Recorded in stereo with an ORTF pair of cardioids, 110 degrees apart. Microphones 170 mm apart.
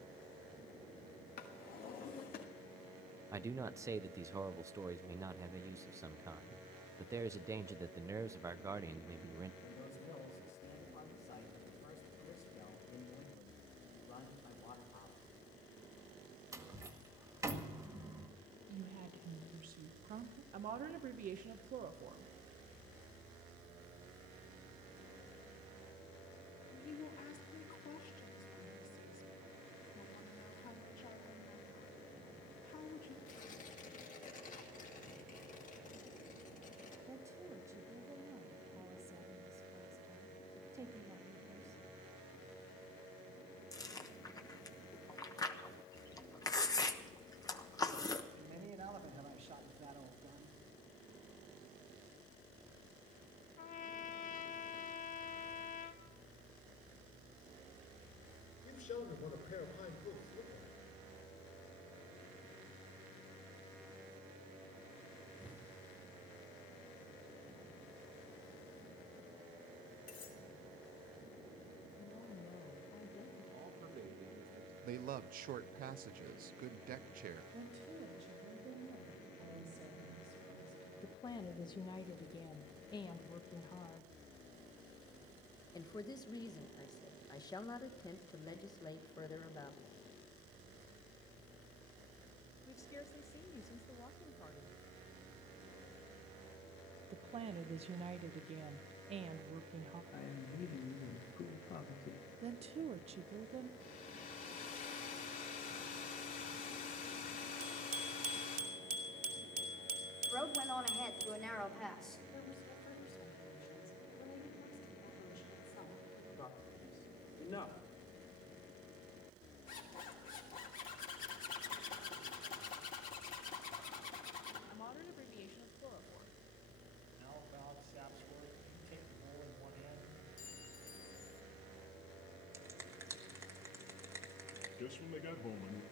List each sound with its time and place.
1.4 s a drawer: 65° left, 1.8 m
3.3 s a man speaking: 20° right, 0.6 m
9.6 s a man speaking: 60° left, 2 m
16.5 s a door slam: 20° right, 1.9 m
18.7 s a woman speaking: 60° right, 1.2 m
20.5 s a woman speaking: 55° right, 1.0 m
26.7 s a woman speaking: 50° left, 2.5 m
33.3 s tearing paper: 50° left, 2.5 m
37.1 s a woman speaking: 15° right, 1.5 m
43.7 s chewing: 20° left, 1.1 m
48.3 s a man speaking: 40° right, 2 m
53.6 s a trumpet: 55° left, 1.0 m
58.6 s a man speaking: 50° left, 4 m
65.4 s an explosion: 10° right, 0.8 m
70.1 s cutlery clinking: 65° left, 3.5 m
72.0 s a woman speaking: 40° left, 1.1 m
73.5 s a man speaking: 65° right, 1.8 m
74.8 s a man speaking: 60° right, 0.7 m
77.5 s a woman speaking: 45° right, 2 m
81.0 s a woman speaking: 25° left, 1.0 m
85.7 s a woman speaking: 25° left, 1.5 m
92.7 s a woman speaking: 20° left, 1.0 m
97.1 s a woman speaking: 35° right, 1.0 m
100.1 s a man speaking: 60° left, 1.3 m
102.4 s a woman speaking: 40° right, 0.6 m
103.8 s a hair dryer: 60° left, 3.5 m
107.6 s a bicycle bell: 65° right, 2.5 m
110.3 s a woman speaking: 5° left, 1.8 m
112.3 s a woman speaking: 65° left, 3.5 m
116.4 s a man speaking: 30° left, 2.5 m
119.7 s a zipper: 55° left, 2.5 m
124.7 s a woman speaking: 55° left, 0.9 m
127.2 s a man speaking: 65° right, 3 m
130.4 s a clink: 55° left, 1.3 m
132.5 s a finger snap: 15° right, 1.4 m
134.8 s a man speaking: 55° left, 1.0 m